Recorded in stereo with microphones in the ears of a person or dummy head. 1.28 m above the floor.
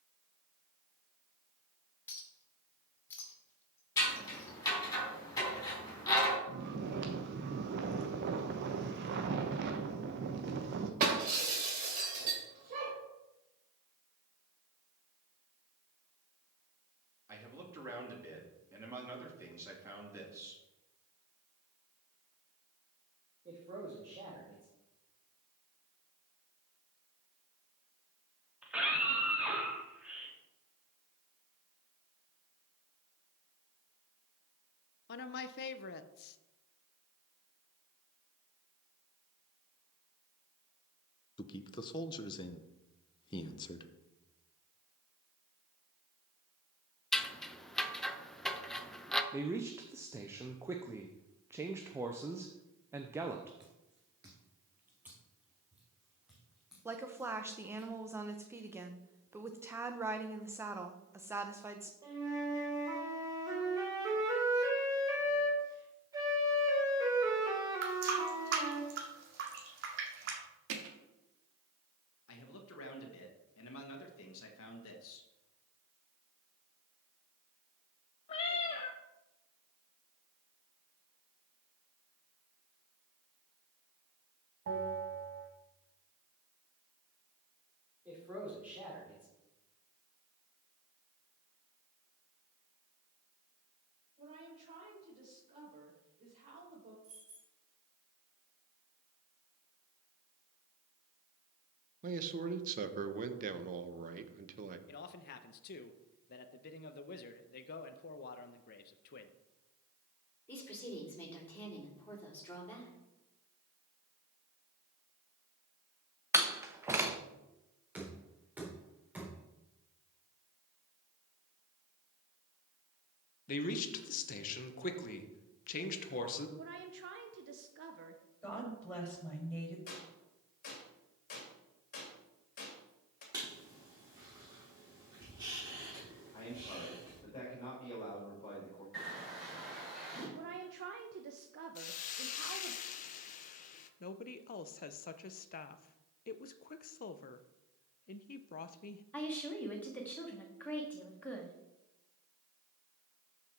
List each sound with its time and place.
2.1 s a clink: 10° left (ahead or behind), 2.5 m
4.0 s scissors: 15° left (ahead or behind), 4 m
6.5 s snoring: 50° right (ahead or behind), 1.0 m
11.0 s breaking glass: 50° right (ahead or behind), 3.5 m
17.3 s a man speaking: 20° right (ahead or behind), 3 m
23.4 s a man speaking: 25° right (ahead or behind), 2.5 m
28.6 s a scream: centre (ahead or behind), 3 m
35.1 s a woman speaking: 55° left (ahead or behind), 0.6 m
41.4 s a man speaking: 25° left (ahead or behind), 0.9 m
47.1 s scissors: centre (ahead or behind), 0.8 m
49.3 s a man speaking: 10° right (ahead or behind), 0.6 m
53.6 s footsteps: 25° right (ahead or behind), 1.3 m; by 57.9 s 5° left (ahead or behind), 5.5 m
56.9 s a woman speaking: 10° right (ahead or behind), 1.0 m
62.0 s a flute: 15° right (ahead or behind), 2.5 m
67.8 s a running tap: 50° right (ahead or behind), 2 m
70.7 s hammering: 75° right (ahead or behind), 1.6 m
72.3 s a man speaking: 75° left (ahead or behind), 1.5 m
78.3 s a cat meowing: 30° left (ahead or behind), 0.9 m
84.7 s a bell: 60° right (ahead or behind), 2.5 m
88.0 s a man speaking: 5° right (ahead or behind), 4.5 m
94.2 s a woman speaking: 40° right (ahead or behind), 4.5 m
97.0 s keys jangling: 35° right (ahead or behind), 1.8 m
102.0 s a man speaking: 50° right (ahead or behind), 1.0 m
104.9 s a man speaking: 55° left (ahead or behind), 0.7 m
110.5 s a woman speaking: 10° left (ahead or behind), 4 m
116.3 s a door slam: 10° right (ahead or behind), 0.9 m
118.0 s knocking: 5° right (ahead or behind), 4 m
123.5 s a man speaking: 45° left (ahead or behind), 1.3 m
126.6 s a woman speaking: 65° right (ahead or behind), 0.9 m
128.4 s a woman speaking: 5° left (ahead or behind), 5.5 m
129.9 s a gunshot: 55° left (ahead or behind), 2.5 m
133.3 s writing: 15° right (ahead or behind), 4.5 m
136.3 s a man speaking: 30° left (ahead or behind), 5.5 m
138.9 s a bird: 5° left (ahead or behind), 6 m
140.3 s a woman speaking: 65° right (ahead or behind), 0.8 m
141.8 s a hiss: 40° left (ahead or behind), 0.8 m
144.0 s a woman speaking: 50° left (ahead or behind), 0.6 m
149.1 s a woman speaking: 15° left (ahead or behind), 1.8 m